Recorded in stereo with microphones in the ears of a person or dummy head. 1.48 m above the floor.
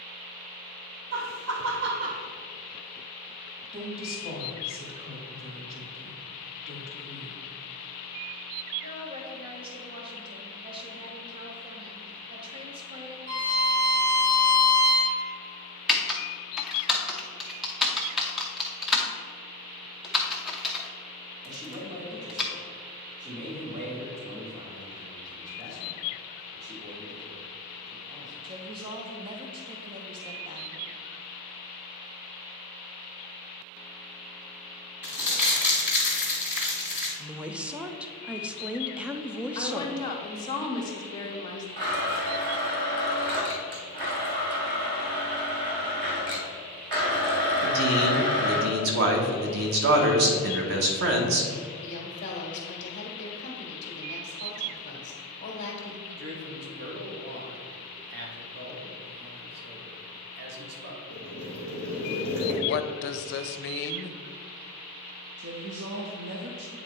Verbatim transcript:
Don't despair, said Colonel very gently. Don't grieve. Carol recognized in Washington, as she had in California, a transplanted... As she went by interested, she made him lay her twenty-five hundred pounds in his vessel. She ordered it to positive resolve never to take another step back. Moissart? I exclaimed, and Voissart. I went up and saw Missus Barrymore. The dean, the dean's wife, and the dean's daughters, and her best friends. The young fellows went ahead of their company to the next halting place, or lacking. Driven to verbal water, half a as he spoke. What does this mean? To resolve never to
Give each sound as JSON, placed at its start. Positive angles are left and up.
{"t": 1.1, "sound": "laughter", "side_deg": -55, "distance_m": 0.9}
{"t": 3.7, "sound": "a woman speaking", "side_deg": -5, "distance_m": 2.0}
{"t": 8.8, "sound": "a woman speaking", "side_deg": -35, "distance_m": 1.4}
{"t": 13.3, "sound": "a violin", "side_deg": -65, "distance_m": 1.9}
{"t": 15.9, "sound": "typing on a keyboard", "side_deg": 0, "distance_m": 0.9}
{"t": 21.4, "sound": "a man speaking", "side_deg": -20, "distance_m": 2.0}
{"t": 28.4, "sound": "a woman speaking", "side_deg": -30, "distance_m": 0.9}
{"t": 35.0, "sound": "crumpling", "side_deg": -10, "distance_m": 2.0}
{"t": 37.2, "sound": "a woman speaking", "side_deg": -10, "distance_m": 0.5}
{"t": 39.5, "sound": "a woman speaking", "side_deg": 25, "distance_m": 1.1}
{"t": 41.8, "sound": "a blender", "side_deg": -50, "distance_m": 1.7}
{"t": 47.6, "sound": "a man speaking", "side_deg": -60, "distance_m": 1.2}
{"t": 51.8, "sound": "a woman speaking", "side_deg": 40, "distance_m": 1.3}
{"t": 56.1, "sound": "a man speaking", "side_deg": -60, "distance_m": 1.6}
{"t": 61.1, "sound": "boiling", "side_deg": -65, "distance_m": 1.9}
{"t": 62.6, "sound": "a woman speaking", "side_deg": 65, "distance_m": 0.6}
{"t": 65.4, "sound": "a woman speaking", "side_deg": -65, "distance_m": 0.8}